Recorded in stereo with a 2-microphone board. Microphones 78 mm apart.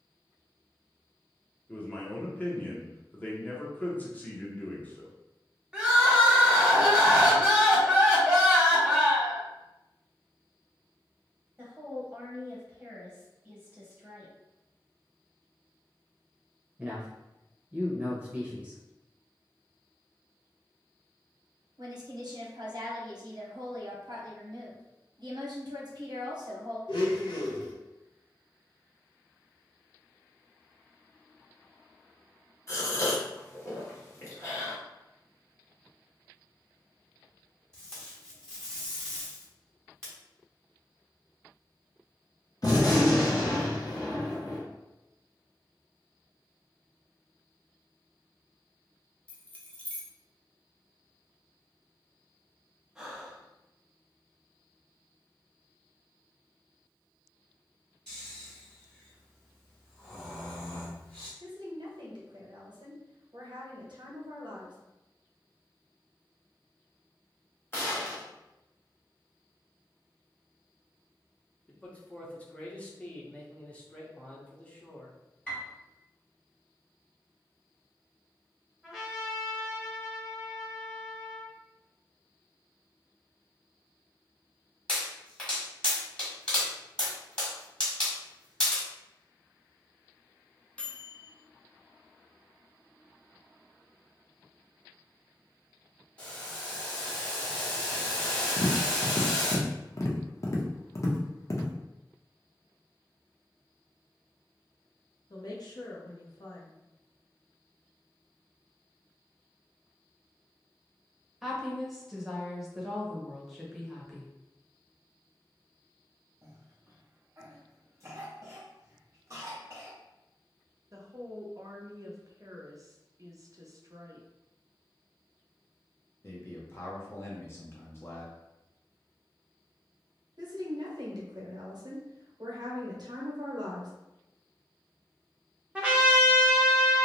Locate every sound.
1.7 s a man speaking: 20° left (ahead or behind), 0.7 m
5.7 s crying: 15° right (ahead or behind), 0.7 m
11.6 s a woman speaking: 15° right (ahead or behind), 0.8 m
16.8 s a man speaking: 15° right (ahead or behind), 0.7 m
21.8 s a woman speaking: 60° right (ahead or behind), 0.9 m
26.9 s a blender: 75° left (ahead or behind), 0.8 m
32.7 s a gasp: 35° left (ahead or behind), 1.1 m
37.7 s tape being pulled: 10° left (ahead or behind), 1.1 m
42.6 s a gunshot: 55° left (ahead or behind), 1.6 m
49.3 s keys jangling: 15° left (ahead or behind), 0.5 m
53.0 s breathing: 10° right (ahead or behind), 0.7 m
58.1 s snoring: 10° left (ahead or behind), 1.0 m
61.4 s a woman speaking: 75° right (ahead or behind), 1.0 m
67.7 s a gunshot: 30° left (ahead or behind), 1.0 m
71.7 s a man speaking: 15° left (ahead or behind), 0.7 m
75.5 s a piano: 20° left (ahead or behind), 1.2 m
78.8 s a trumpet: 5° right (ahead or behind), 1.4 m
84.9 s a pop: 15° left (ahead or behind), 1.4 m
90.8 s a microwave: 15° left (ahead or behind), 0.6 m
96.2 s boiling: 15° left (ahead or behind), 0.8 m
98.6 s tapping: 40° left (ahead or behind), 0.6 m
105.3 s a woman speaking: 55° left (ahead or behind), 0.7 m
111.4 s a woman speaking: centre (ahead or behind), 0.9 m
116.4 s a cough: 35° right (ahead or behind), 0.5 m
120.9 s a woman speaking: 45° right (ahead or behind), 0.5 m
126.2 s a man speaking: 30° left (ahead or behind), 0.6 m
130.4 s a woman speaking: 60° right (ahead or behind), 0.9 m
135.8 s a trumpet: 15° right (ahead or behind), 0.7 m